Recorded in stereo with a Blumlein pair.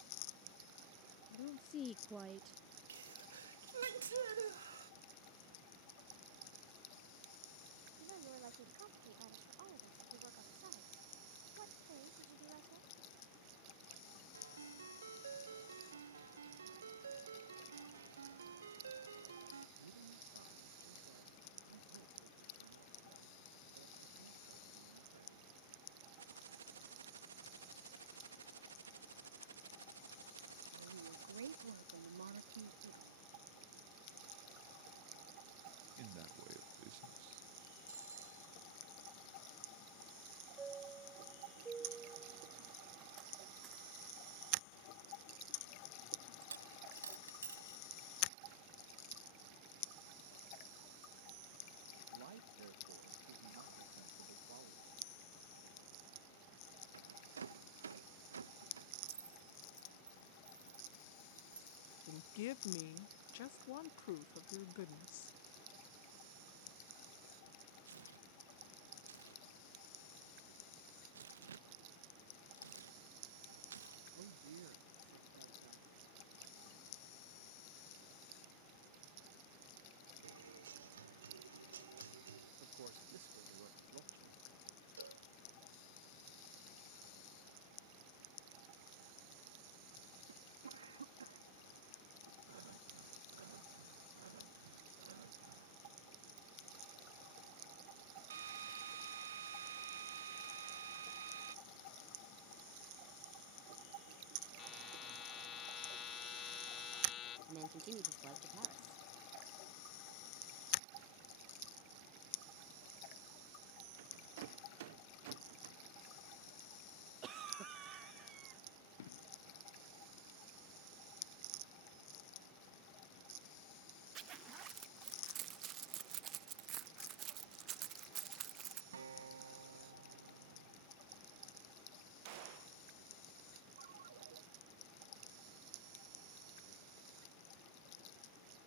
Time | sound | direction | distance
1.3 | a woman speaking | 65° left | ?
2.9 | a sneeze | 65° right | ?
8.0 | a woman speaking | 55° right | ?
14.3 | a ringtone | 70° right | ?
19.8 | a man speaking | 65° right | ?
26.2 | typing on a keyboard | 70° right | ?
30.7 | a woman speaking | 70° right | ?
36.0 | a man speaking | 45° right | ?
37.9 | a bicycle bell | 70° right | ?
40.6 | a chime | 20° right | ?
46.4 | a dropped coin | 70° right | ?
52.1 | a man speaking | 65° right | ?
56.9 | a rattle | 70° right | ?
59.1 | keys jangling | 70° right | ?
62.1 | a woman speaking | 55° left | ?
67.9 | tearing paper | 65° right | ?
74.2 | a woman speaking | 60° right | ?
80.2 | a guitar | 65° right | ?
82.6 | a man speaking | 60° right | ?
85.0 | a cowbell | 70° right | ?
90.3 | a cough | 70° right | ?
92.5 | breathing | 65° right | ?
96.4 | a ringtone | 70° right | ?
98.3 | a drill | 65° right | ?
104.6 | a buzzer | 30° left | ?
107.5 | a woman speaking | 30° right | ?
114.0 | a rattle | 55° right | ?
117.2 | a cough | 35° right | ?
119.0 | an explosion | 65° left | ?
124.2 | a zipper | 35° right | ?
128.9 | a guitar | 70° right | ?
132.2 | a gunshot | 50° right | ?
133.8 | a ringtone | 65° right | ?